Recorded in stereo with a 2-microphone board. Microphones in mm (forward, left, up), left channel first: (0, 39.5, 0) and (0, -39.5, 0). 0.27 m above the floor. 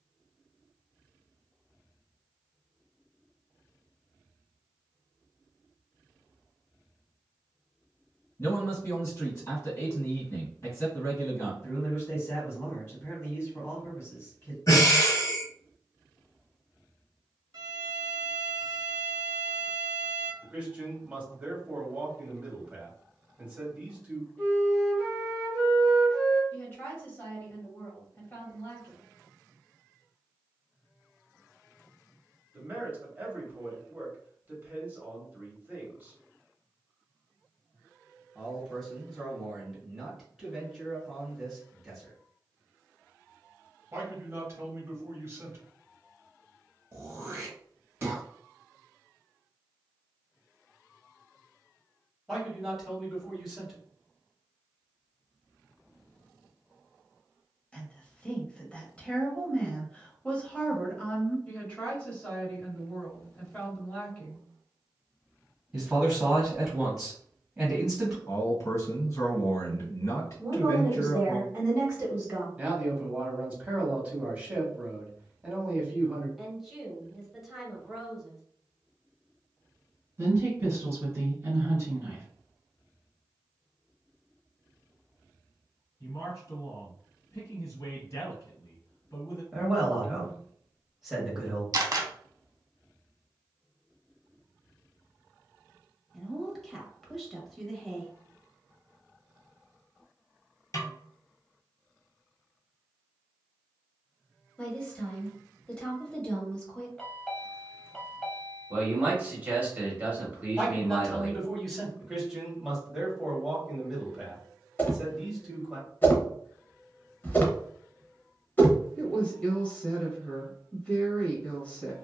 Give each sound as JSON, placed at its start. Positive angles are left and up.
{"t": 8.4, "sound": "a man speaking", "side_deg": 40, "distance_m": 2.0}
{"t": 11.6, "sound": "a man speaking", "side_deg": 30, "distance_m": 1.5}
{"t": 14.7, "sound": "breathing", "side_deg": 50, "distance_m": 1.0}
{"t": 17.5, "sound": "a violin", "side_deg": -75, "distance_m": 0.6}
{"t": 20.4, "sound": "a man speaking", "side_deg": -15, "distance_m": 1.3}
{"t": 24.4, "sound": "a flute", "side_deg": 15, "distance_m": 1.6}
{"t": 26.5, "sound": "a woman speaking", "side_deg": 25, "distance_m": 1.4}
{"t": 32.5, "sound": "a man speaking", "side_deg": -25, "distance_m": 1.2}
{"t": 38.4, "sound": "a man speaking", "side_deg": -5, "distance_m": 1.8}
{"t": 43.9, "sound": "a man speaking", "side_deg": -35, "distance_m": 1.4}
{"t": 46.9, "sound": "throat clearing", "side_deg": -30, "distance_m": 1.2}
{"t": 52.3, "sound": "a man speaking", "side_deg": -5, "distance_m": 1.5}
{"t": 57.7, "sound": "a woman speaking", "side_deg": 15, "distance_m": 1.0}
{"t": 61.5, "sound": "a woman speaking", "side_deg": 20, "distance_m": 1.5}
{"t": 65.7, "sound": "a man speaking", "side_deg": -5, "distance_m": 1.8}
{"t": 68.3, "sound": "a man speaking", "side_deg": 45, "distance_m": 1.8}
{"t": 70.4, "sound": "a woman speaking", "side_deg": -25, "distance_m": 1.1}
{"t": 72.6, "sound": "a man speaking", "side_deg": -20, "distance_m": 1.2}
{"t": 76.4, "sound": "a woman speaking", "side_deg": -5, "distance_m": 1.1}
{"t": 80.2, "sound": "a woman speaking", "side_deg": -35, "distance_m": 1.6}
{"t": 86.0, "sound": "a man speaking", "side_deg": 40, "distance_m": 1.9}
{"t": 89.5, "sound": "a man speaking", "side_deg": -5, "distance_m": 1.2}
{"t": 91.7, "sound": "a camera shutter", "side_deg": -55, "distance_m": 0.5}
{"t": 96.1, "sound": "a woman speaking", "side_deg": 0, "distance_m": 0.9}
{"t": 100.7, "sound": "a snare drum", "side_deg": 50, "distance_m": 0.9}
{"t": 104.6, "sound": "a woman speaking", "side_deg": 15, "distance_m": 1.0}
{"t": 107.0, "sound": "a chime", "side_deg": 10, "distance_m": 0.9}
{"t": 108.7, "sound": "a man speaking", "side_deg": -20, "distance_m": 1.0}
{"t": 110.6, "sound": "a man speaking", "side_deg": 5, "distance_m": 1.4}
{"t": 112.0, "sound": "a man speaking", "side_deg": -5, "distance_m": 1.2}
{"t": 114.8, "sound": "a whoosh", "side_deg": 25, "distance_m": 0.6}
{"t": 119.0, "sound": "a woman speaking", "side_deg": 15, "distance_m": 0.9}